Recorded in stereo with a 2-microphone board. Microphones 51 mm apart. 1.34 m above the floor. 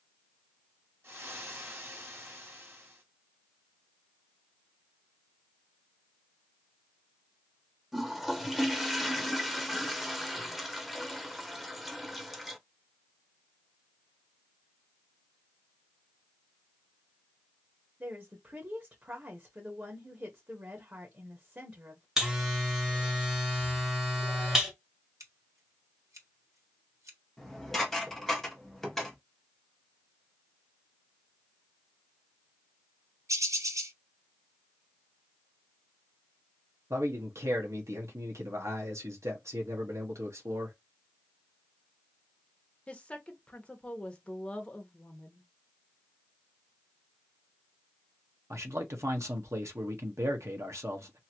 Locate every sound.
1.0 s frying: 55° right (ahead or behind), 1.5 m
7.9 s a toilet flushing: centre (ahead or behind), 0.6 m
18.0 s a woman speaking: 35° right (ahead or behind), 0.9 m
22.2 s a buzzer: 10° right (ahead or behind), 1.5 m
25.2 s scissors: 80° right, 1.4 m
27.4 s dishes clattering: 5° left (ahead or behind), 1.0 m
33.3 s a bird: 75° right (ahead or behind), 0.7 m
36.9 s a man speaking: 70° right (ahead or behind), 1.0 m
42.9 s a woman speaking: 20° left (ahead or behind), 0.9 m
48.5 s a man speaking: 65° right (ahead or behind), 0.9 m